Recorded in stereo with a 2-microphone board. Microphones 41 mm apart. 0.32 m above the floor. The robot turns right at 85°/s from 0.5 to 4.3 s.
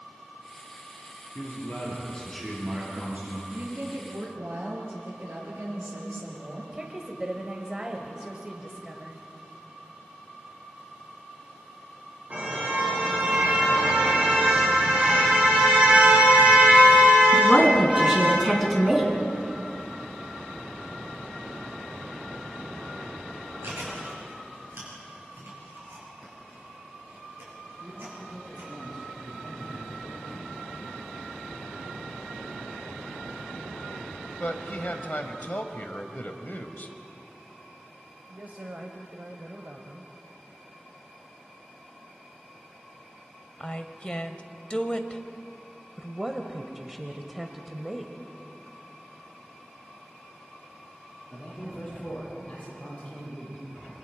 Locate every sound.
1.4 s a man speaking: 90° left, 6 m; by 3.4 s 100° right, 6 m
3.5 s a woman speaking: 145° right, 6.5 m; by 6.6 s 75° right, 6.5 m
6.7 s a woman speaking: 15° right (ahead or behind), 1.6 m
12.3 s a car horn: 35° right (ahead or behind), 7.5 m
17.3 s a woman speaking: 10° right (ahead or behind), 3.5 m
23.6 s chewing: 70° right (ahead or behind), 6.5 m
27.8 s a man speaking: 10° right (ahead or behind), 5 m
34.4 s a man speaking: 45° left (ahead or behind), 1.4 m
38.3 s a man speaking: 40° right (ahead or behind), 1.2 m
43.6 s a woman speaking: 30° left (ahead or behind), 1.1 m
46.0 s a woman speaking: 10° right (ahead or behind), 1.1 m
51.3 s a man speaking: 30° left (ahead or behind), 9 m